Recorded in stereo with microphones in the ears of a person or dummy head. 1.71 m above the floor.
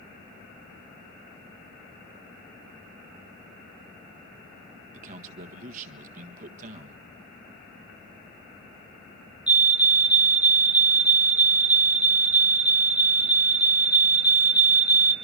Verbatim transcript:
The counter-revolution was being put down.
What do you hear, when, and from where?
4.9 s a man speaking: 45° right (ahead or behind), 1.6 m
9.5 s a fire alarm: 10° right (ahead or behind), 0.8 m